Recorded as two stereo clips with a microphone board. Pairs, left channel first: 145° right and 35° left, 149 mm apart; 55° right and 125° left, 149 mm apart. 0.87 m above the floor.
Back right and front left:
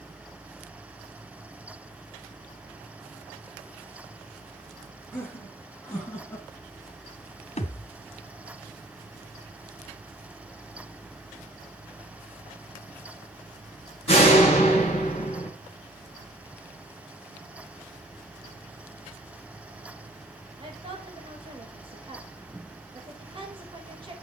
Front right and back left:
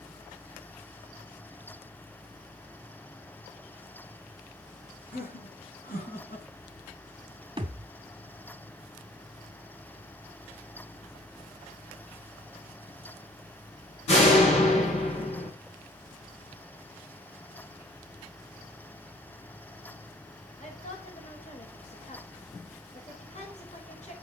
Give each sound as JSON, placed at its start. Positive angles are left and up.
{"t": 5.1, "sound": "laughter", "azimuth_deg": -75, "distance_m": 8.0}
{"t": 7.6, "sound": "a thud", "azimuth_deg": 180, "distance_m": 1.7}
{"t": 14.1, "sound": "a door slam", "azimuth_deg": -100, "distance_m": 6.5}
{"t": 20.6, "sound": "a woman speaking", "azimuth_deg": -20, "distance_m": 5.0}